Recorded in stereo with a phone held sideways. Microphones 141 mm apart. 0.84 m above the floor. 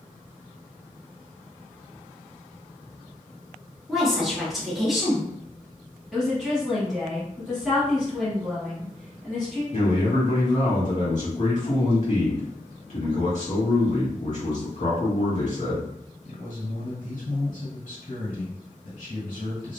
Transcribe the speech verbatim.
Why such rectification? It was a drizzling day, with the southeast wind blowing, and the street... Nearly everybody vowed that I was a great fool indeed, to neglect so rudely, which was the proper word, they said. It was in one of these moments of obscurity that she observed his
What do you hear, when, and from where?
3.9 s a woman speaking: centre (ahead or behind), 1.3 m
6.1 s a woman speaking: centre (ahead or behind), 1.9 m
9.7 s a man speaking: 55° left (ahead or behind), 1.7 m
16.2 s a man speaking: 65° left (ahead or behind), 1.9 m